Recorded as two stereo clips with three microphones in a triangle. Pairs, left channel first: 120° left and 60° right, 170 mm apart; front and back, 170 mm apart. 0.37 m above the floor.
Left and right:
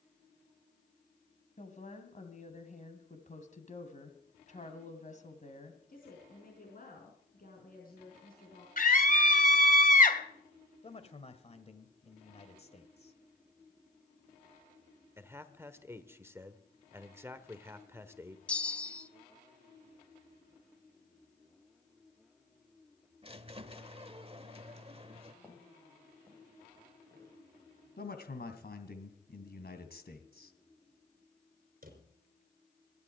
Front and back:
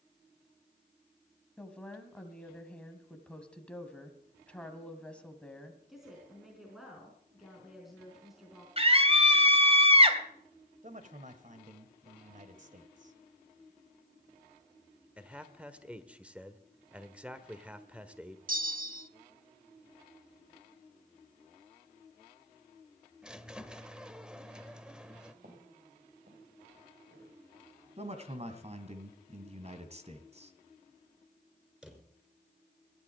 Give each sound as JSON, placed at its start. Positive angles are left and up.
{"t": 1.6, "sound": "a woman speaking", "azimuth_deg": 85, "distance_m": 2.5}
{"t": 5.9, "sound": "a woman speaking", "azimuth_deg": 90, "distance_m": 4.0}
{"t": 8.8, "sound": "a scream", "azimuth_deg": 135, "distance_m": 2.5}
{"t": 10.8, "sound": "a man speaking", "azimuth_deg": 160, "distance_m": 1.9}
{"t": 15.2, "sound": "a man speaking", "azimuth_deg": -110, "distance_m": 1.1}
{"t": 18.5, "sound": "a bell", "azimuth_deg": -160, "distance_m": 0.9}
{"t": 23.2, "sound": "a squeak", "azimuth_deg": -100, "distance_m": 1.1}
{"t": 25.4, "sound": "footsteps", "azimuth_deg": -165, "distance_m": 7.0}
{"t": 28.0, "sound": "a man speaking", "azimuth_deg": 130, "distance_m": 2.5}
{"t": 31.8, "sound": "a drawer", "azimuth_deg": -95, "distance_m": 3.0}